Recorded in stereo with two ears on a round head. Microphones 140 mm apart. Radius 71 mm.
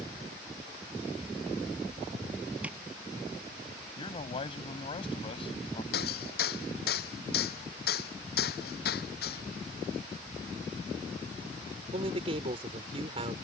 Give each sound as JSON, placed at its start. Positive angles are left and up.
{"t": 2.6, "sound": "tapping", "side_deg": -10}
{"t": 4.0, "sound": "a man speaking", "side_deg": 35}
{"t": 5.9, "sound": "hammering", "side_deg": 75}
{"t": 11.9, "sound": "a man speaking", "side_deg": -40}